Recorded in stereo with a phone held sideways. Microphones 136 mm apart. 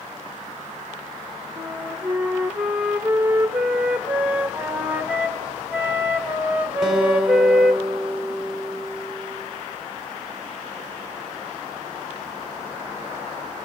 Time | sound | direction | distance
1.6 | a flute | 10° right (ahead or behind) | 1.1 m
6.8 | a guitar | 5° right (ahead or behind) | 3.5 m